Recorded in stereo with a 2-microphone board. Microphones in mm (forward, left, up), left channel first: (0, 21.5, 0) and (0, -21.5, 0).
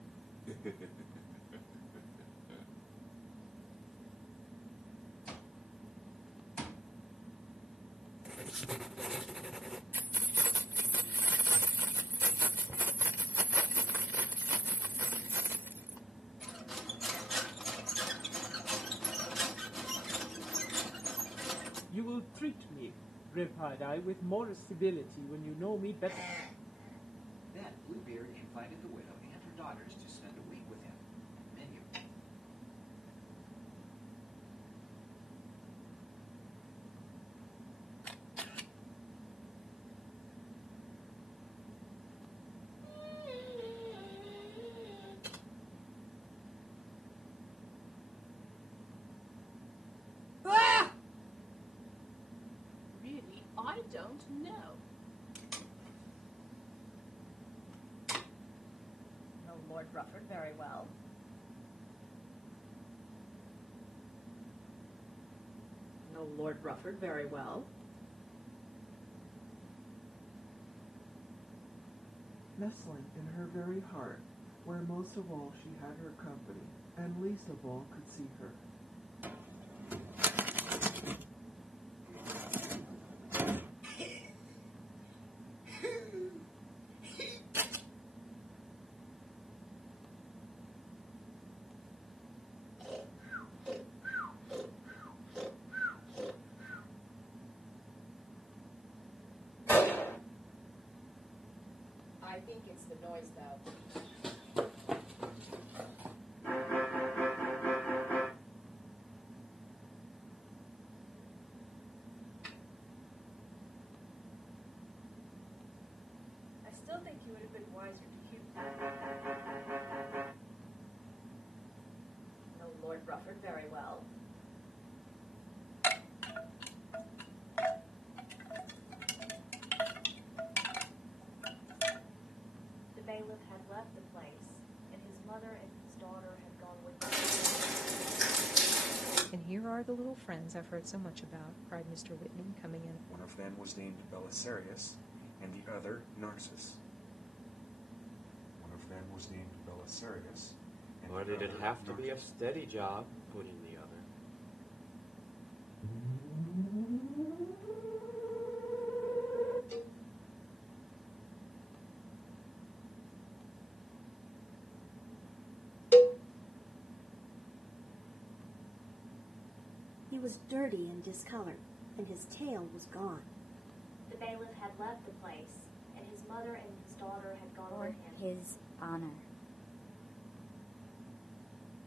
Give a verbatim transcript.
You will treat me, replied I, with more civility when you know me better. Then Bluebeard invited the widow and her daughters to spend a week with him. Menu. I don't know. No, Lord Rufford, very well. No, Lord Rufford, very well. Nestling in her very heart, where most of all she had her company, and least of all could see her. I think it's the noise, though. I still think you would have been wiser to keep that. No, Lord Rufford, very well. The bailiff had left the place, and his mother and his daughter had gone with him. And here are the little friends I've heard so much about, cried Mister Whitney, coming in. One of them was named Belisarius, and the other Narcissus. One of them was named Belisarius, and Why the did other it have to Narcissus. Be a steady job, putting the other? He was dirty and discolored, and his tail was gone. The bailiff had left the place, and his mother and his daughter had gone with him. His honor.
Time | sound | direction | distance
0.5 | laughter | 15° left (ahead or behind) | 3.5 m
5.3 | an alarm clock | 30° left (ahead or behind) | 4 m
8.2 | writing | 10° right (ahead or behind) | 0.5 m
9.9 | keys jangling | 55° right (ahead or behind) | 0.5 m
16.4 | cutlery clinking | 5° left (ahead or behind) | 1.4 m
21.9 | a woman speaking | 60° left (ahead or behind) | 0.7 m
26.1 | a squeak | 25° left (ahead or behind) | 4.5 m
27.5 | a man speaking | 25° left (ahead or behind) | 3 m
31.9 | a snare drum | 40° left (ahead or behind) | 1.5 m
38.0 | a camera shutter | 25° left (ahead or behind) | 0.6 m
42.8 | singing | 30° left (ahead or behind) | 7 m
45.2 | typing on a keyboard | 45° right (ahead or behind) | 1.4 m
50.5 | a scream | 20° right (ahead or behind) | 0.9 m
52.9 | a woman speaking | 5° right (ahead or behind) | 2 m
55.4 | tape being pulled | centre (ahead or behind) | 2.5 m
59.4 | a woman speaking | 60° left (ahead or behind) | 1.4 m
66.1 | a woman speaking | 15° left (ahead or behind) | 3 m
72.6 | a woman speaking | 50° left (ahead or behind) | 1.6 m
79.2 | a cupboard door | 45° right (ahead or behind) | 0.5 m
83.8 | a gasp | 10° right (ahead or behind) | 3 m
87.5 | scissors | 65° right (ahead or behind) | 1.6 m
92.8 | snoring | 5° left (ahead or behind) | 2 m
99.7 | a gunshot | 65° left (ahead or behind) | 2 m
102.2 | a woman speaking | 55° left (ahead or behind) | 6 m
103.7 | running footsteps | 15° left (ahead or behind) | 1.9 m
106.4 | a violin | 40° left (ahead or behind) | 5 m
112.5 | a snare drum | 15° left (ahead or behind) | 3 m
116.6 | a woman speaking | 30° right (ahead or behind) | 2.5 m
118.5 | a violin | 40° right (ahead or behind) | 2 m
122.5 | a woman speaking | 55° left (ahead or behind) | 4 m
125.8 | a chime | 55° left (ahead or behind) | 1.0 m
131.4 | a ringtone | 55° left (ahead or behind) | 1.1 m
133.0 | a woman speaking | 35° left (ahead or behind) | 5 m
137.0 | dripping | 5° left (ahead or behind) | 3 m
139.3 | a woman speaking | centre (ahead or behind) | 0.6 m
143.1 | a man speaking | 70° left (ahead or behind) | 1.4 m
148.6 | a man speaking | 70° left (ahead or behind) | 2.5 m
151.1 | a man speaking | 35° right (ahead or behind) | 1.5 m
155.8 | a whoosh | 50° left (ahead or behind) | 0.9 m
159.7 | a cowbell | 55° left (ahead or behind) | 1.7 m
165.9 | a cowbell | 50° left (ahead or behind) | 0.7 m
170.1 | a woman speaking | 50° right (ahead or behind) | 0.7 m
174.1 | a woman speaking | 30° left (ahead or behind) | 7.5 m
177.7 | a woman speaking | 55° left (ahead or behind) | 0.6 m